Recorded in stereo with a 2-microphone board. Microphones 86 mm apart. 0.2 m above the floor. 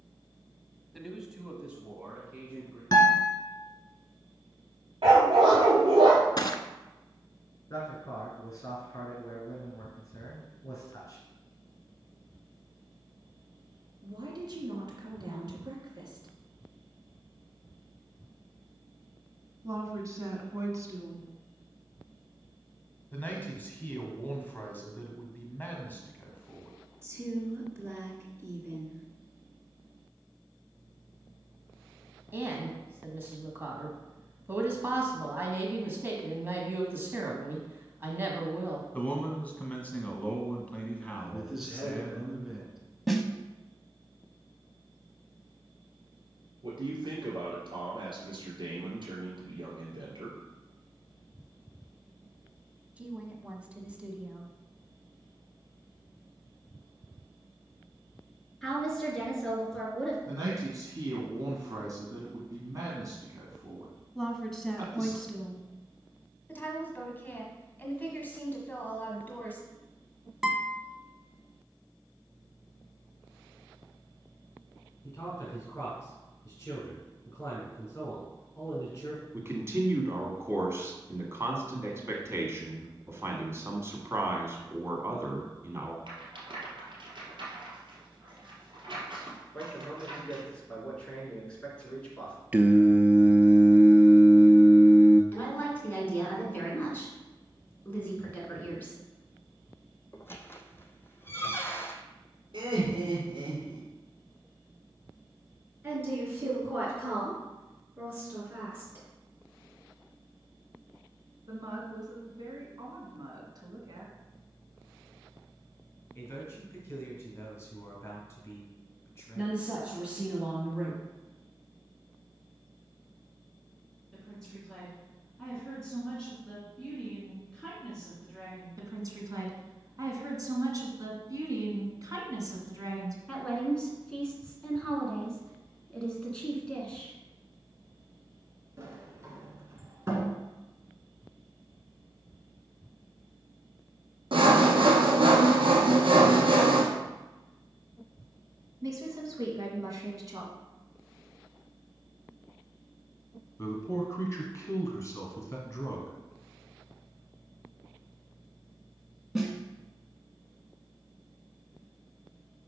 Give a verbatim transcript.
The news, too, of this war occasioned great... Doctor Carr, who was soft-hearted where women were concerned, was touched. Why did you not come down to breakfast? Lawford sat quite still. The natives here warned Fraser that it would be madness to go forward. Too black even. And, said Missus Micawber, though it is possible I may be mistaken in my view of the ceremony, I never will. The woman was commencing a low and plaintive howl. With his head on the bed. What do you think about it, Tom? Asked Mister Damon, turning to the young inventor. He went at once to the studio. How Mister Dennis Oglethorpe would have... The natives here warned Fraser that it would be madness to go forward. Lawford sat quite was... still. The title was about a cat, and the figures seemed to fill all out of doors. He talked of his crops, his children, the climate, and so on, all in a chirp. We continued our course in the constant expectation of finding some surprise or other in our... Write the moment you get this by what train you expect to reach Boston. I liked the idea of it very much. Lizzie pricked up her ears. And do you feel quite calm? Rostov asked. The mug was a very odd mug to look at. A virtue peculiar to those who are about to be betrayed. None such were seen along the room. The prince replied, I have heard so much of the beauty and kindness of the dragon. The prince replied, I have heard so much of the beauty and kindness of the dragons. At weddings, feasts, and holidays, it is the chief dish. Mixed with some sweetbread and mushrooms chopped. Though the poor creature killed herself with that drug.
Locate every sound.
0.9 s a man speaking: centre (ahead or behind), 1.0 m; by 2.8 s 20° right (ahead or behind), 2 m
2.9 s a guitar: 50° left (ahead or behind), 1.7 m
5.0 s a dog barking: 75° right (ahead or behind), 4 m
6.4 s crushing: 50° left (ahead or behind), 0.5 m
7.7 s a man speaking: 40° left (ahead or behind), 2.5 m
14.0 s a woman speaking: 55° right (ahead or behind), 2.5 m
19.6 s a woman speaking: 40° right (ahead or behind), 1.7 m
23.1 s a man speaking: 20° left (ahead or behind), 1.3 m
27.0 s a woman speaking: 30° right (ahead or behind), 1.5 m
32.3 s a woman speaking: 25° right (ahead or behind), 1.6 m
38.9 s a man speaking: 15° left (ahead or behind), 1.5 m
41.2 s a man speaking: 5° right (ahead or behind), 2 m
43.1 s a snare drum: centre (ahead or behind), 0.8 m
46.6 s a man speaking: 65° right (ahead or behind), 3 m
53.0 s a woman speaking: 15° right (ahead or behind), 1.1 m
58.6 s a woman speaking: 5° left (ahead or behind), 3 m
60.3 s a man speaking: 40° right (ahead or behind), 2.5 m
64.2 s a woman speaking: 5° left (ahead or behind), 1.4 m
66.5 s a woman speaking: 20° left (ahead or behind), 1.5 m
70.4 s a guitar: 10° right (ahead or behind), 1.0 m
75.0 s a man speaking: 30° left (ahead or behind), 2.5 m
79.3 s a man speaking: 30° right (ahead or behind), 1.6 m
86.1 s a rattle: 65° right (ahead or behind), 3 m
89.5 s a man speaking: 15° left (ahead or behind), 3 m
92.5 s singing: 20° right (ahead or behind), 0.7 m
95.3 s a woman speaking: 25° left (ahead or behind), 2.5 m
100.1 s a squeak: 25° left (ahead or behind), 0.7 m
102.5 s laughter: 65° right (ahead or behind), 3 m
105.8 s a woman speaking: 25° right (ahead or behind), 3.5 m
111.5 s a woman speaking: 45° right (ahead or behind), 2 m
116.2 s a man speaking: 30° left (ahead or behind), 2.5 m
119.3 s a woman speaking: 15° right (ahead or behind), 1.6 m
124.1 s a woman speaking: 5° left (ahead or behind), 2.5 m
128.8 s a woman speaking: 45° right (ahead or behind), 2 m
133.3 s a woman speaking: 10° left (ahead or behind), 2 m
138.8 s a sliding door: 35° right (ahead or behind), 1.6 m
144.3 s sawing: 85° right, 1.7 m
148.8 s a woman speaking: 45° right (ahead or behind), 2.0 m
153.6 s a man speaking: 35° left (ahead or behind), 1.6 m
159.3 s a snare drum: 5° right (ahead or behind), 1.6 m